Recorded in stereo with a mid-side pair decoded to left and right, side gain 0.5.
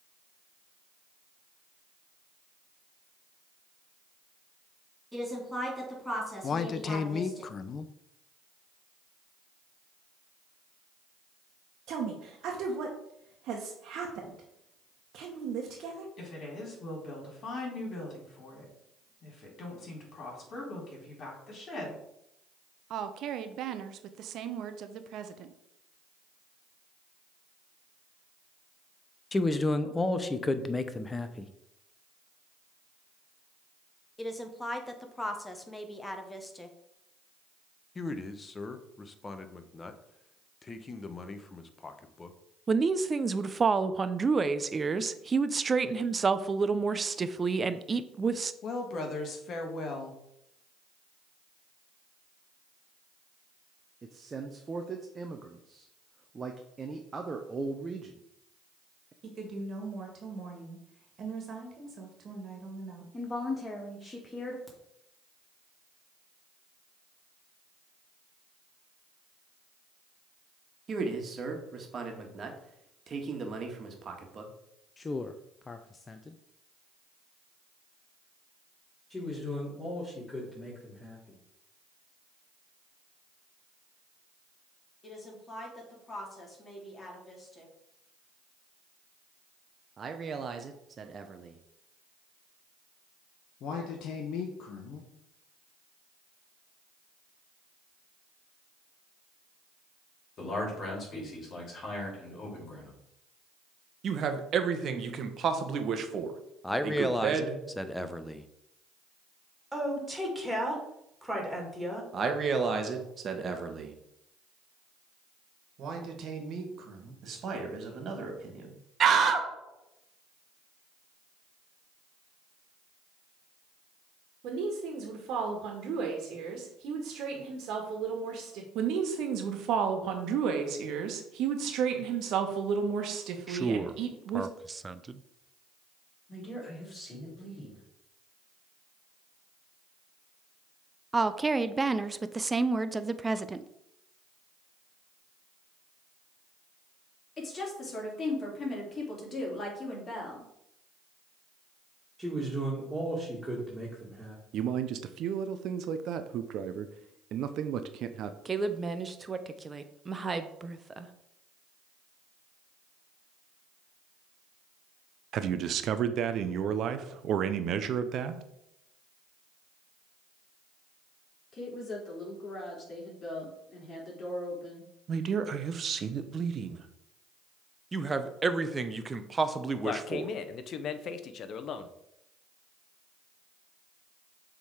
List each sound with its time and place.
5.1 s a woman speaking: straight ahead, 3.5 m
6.4 s a man speaking: 45° left, 0.6 m
11.9 s a woman speaking: 65° right, 1.4 m
16.2 s a woman speaking: 50° left, 4 m
22.9 s a woman speaking: 65° right, 0.8 m
29.3 s a man speaking: 25° left, 0.8 m
34.2 s a woman speaking: 15° left, 1.2 m
38.0 s a man speaking: 30° left, 0.9 m
42.7 s a woman speaking: 30° right, 0.6 m
48.6 s a woman speaking: 55° left, 1.6 m
54.0 s a man speaking: 25° right, 0.8 m
59.2 s a woman speaking: 45° right, 1.8 m
63.1 s a woman speaking: 25° left, 1.2 m
64.7 s a crack: 15° left, 2.0 m
70.9 s a man speaking: 40° right, 1.6 m
75.0 s a man speaking: 30° left, 0.5 m
79.1 s a man speaking: 20° left, 3 m
85.0 s a woman speaking: 30° left, 3 m
90.0 s a man speaking: 40° right, 0.7 m
93.6 s a man speaking: 65° left, 1.0 m
100.4 s a man speaking: 50° left, 3.5 m
104.0 s a man speaking: 50° right, 1.2 m
106.6 s a man speaking: 5° left, 0.8 m
109.7 s a woman speaking: straight ahead, 3 m
112.1 s a man speaking: 40° right, 1.3 m
115.8 s a man speaking: 60° right, 1.8 m
117.2 s a man speaking: 50° right, 1.9 m
119.0 s a scream: 50° right, 1.4 m
124.4 s a woman speaking: 70° right, 1.7 m
128.8 s a woman speaking: 70° right, 1.4 m
133.5 s a man speaking: 25° right, 0.5 m
136.3 s a man speaking: 35° left, 4 m
141.1 s a woman speaking: 20° right, 0.5 m
147.4 s a woman speaking: 35° left, 3.5 m
152.2 s a man speaking: 10° right, 2.5 m
154.5 s a man speaking: 65° right, 0.6 m
158.4 s a woman speaking: 25° right, 0.9 m
165.3 s a man speaking: 60° right, 0.7 m
171.5 s a woman speaking: 45° left, 3 m
175.1 s a man speaking: 45° right, 0.9 m
177.9 s a man speaking: 20° right, 0.8 m
179.8 s a man speaking: 55° left, 0.8 m